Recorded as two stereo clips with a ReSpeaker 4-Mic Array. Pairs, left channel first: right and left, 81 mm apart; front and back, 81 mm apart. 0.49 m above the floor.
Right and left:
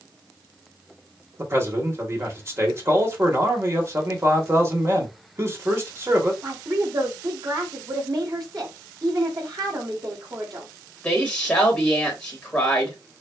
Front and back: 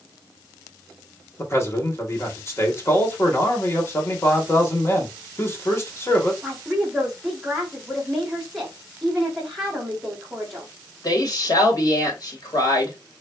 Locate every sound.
1.4 s a man speaking: 45° left, 1.9 m
6.4 s a woman speaking: 95° left, 2.0 m
11.0 s a woman speaking: 10° right, 2.5 m